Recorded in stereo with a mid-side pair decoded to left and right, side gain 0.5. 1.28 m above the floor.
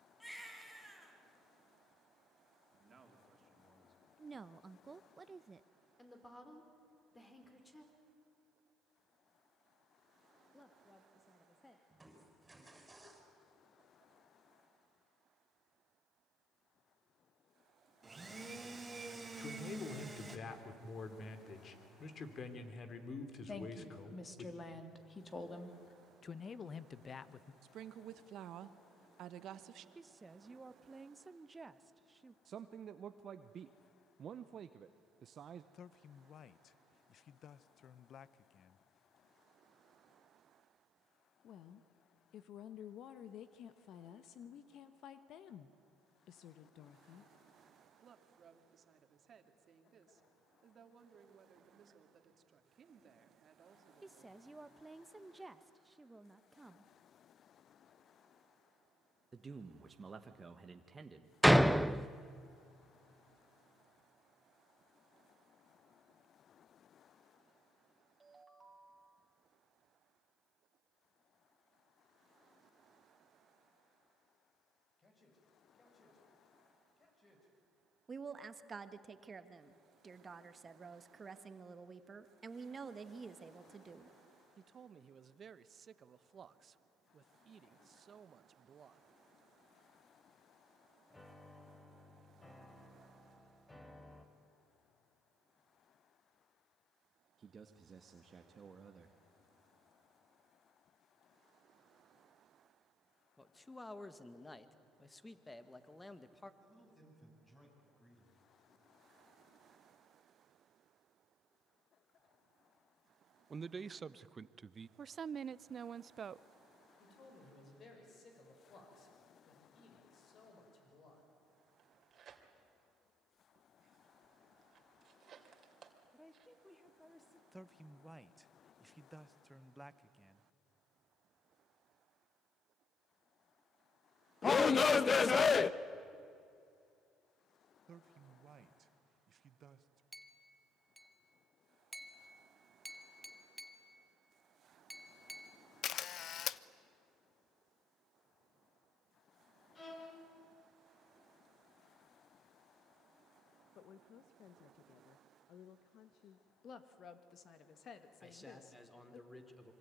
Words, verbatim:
Now the question was... No, Uncle. What is it? And the bottle? The handkerchief? Look, rub the side of his head. To enable him to bat with more advantage, Mister Benyon had removed his Thank waistcoat. You, Mister Land, he told him. To enable him to bat with... Sprinkle with flour. Add a glass of... She says you are playing some jest. She... Something that looked like beef. One flake of it. The size... Serve him right, if he does turn black again. Well, if we're underwater, they can't fight us, and we can't fight them, asserted Dorothy. Gluck rubbed the side of his head at saying this, as though wondering whether the missile that had struck him there had also... He says you are playing some jest. She will not come. The doom which Malefico had intended... Catch it! Catch it! Catch it! We will ask God to take care of them, dear daughter, said Rose, caressing the little weeper, and we know that he is able to do it. He told me he was very sick of the flux, with eating so much blood. He does possess some chateau or other. About two hours in the night, my sweet babe, like a lamb depart... Little infant drank greedily. On the day subsequent to the... For some minutes, no one spoke. He told me he was very sick of the flux, with eating so much blood. But I think we had better serve him right, if he does turn black again. Serve him right, if he does... But when close friends are together, a little conscience... Bluff rubbed the side of his head at saying this. I sat as on the ridge of a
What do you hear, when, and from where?
0.2 s a baby crying: 10° left, 5 m
2.8 s a man speaking: 35° right, 4 m
4.2 s a woman speaking: 30° right, 0.7 m
6.0 s a woman speaking: 20° left, 5 m
10.5 s a woman speaking: 15° left, 2 m
11.9 s crushing: 10° right, 7 m
18.0 s a blender: 15° right, 4 m
19.4 s a man speaking: 45° left, 3 m
23.5 s a woman speaking: 30° left, 3.5 m
26.2 s a man speaking: 40° left, 1.2 m
27.6 s a woman speaking: 65° right, 1.6 m
29.9 s a woman speaking: 20° right, 1.1 m
32.5 s a man speaking: 50° right, 0.9 m
35.7 s a man speaking: 55° left, 0.7 m
41.4 s a woman speaking: 65° left, 1.1 m
48.0 s a woman speaking: 45° right, 2.5 m
54.0 s a woman speaking: 10° right, 1.4 m
59.3 s a man speaking: 25° right, 1.4 m
61.4 s a door slam: straight ahead, 0.7 m
68.2 s a ringtone: 15° right, 3.5 m
75.0 s a man speaking: 35° left, 7 m
78.1 s a woman speaking: 30° right, 1.5 m
84.6 s a man speaking: 45° right, 1.0 m
91.1 s a piano: 20° left, 3 m
97.4 s a man speaking: 35° right, 1.5 m
103.4 s a man speaking: 15° left, 1.8 m
106.6 s a man speaking: 15° left, 8 m
113.5 s a man speaking: 30° right, 0.9 m
115.0 s a woman speaking: 40° right, 0.7 m
117.0 s a man speaking: 50° left, 7 m
121.8 s tearing paper: 50° right, 3 m
126.1 s a woman speaking: 5° left, 2.5 m
127.5 s a man speaking: 5° right, 1.0 m
134.4 s a shout: 35° left, 1.1 m
137.9 s a man speaking: 45° right, 1.2 m
140.1 s a clink: 10° right, 1.4 m
145.8 s a camera shutter: 60° left, 0.7 m
149.8 s a violin: 35° left, 7 m
153.8 s a woman speaking: 65° left, 1.3 m
156.6 s a woman speaking: 50° left, 2 m
158.2 s a man speaking: 15° left, 3.5 m